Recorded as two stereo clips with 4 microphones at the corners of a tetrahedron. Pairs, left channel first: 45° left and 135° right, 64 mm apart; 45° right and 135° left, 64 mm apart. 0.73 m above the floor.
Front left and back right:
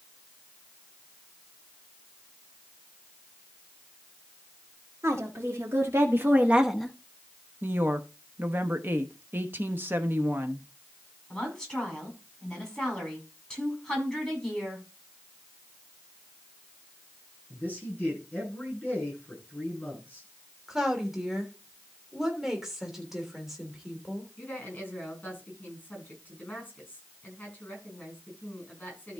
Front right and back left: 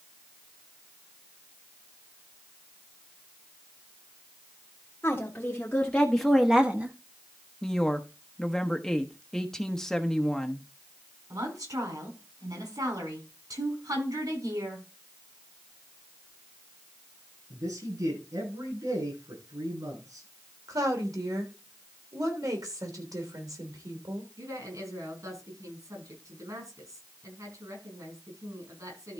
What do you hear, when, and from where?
5.0 s a woman speaking: 105° right, 2.5 m; by 7.0 s 115° left, 1.2 m
7.6 s a woman speaking: 120° right, 1.0 m
11.3 s a woman speaking: 125° left, 5.5 m
17.5 s a man speaking: 115° left, 9 m
20.7 s a woman speaking: 145° left, 3 m
24.4 s a woman speaking: 110° left, 6.5 m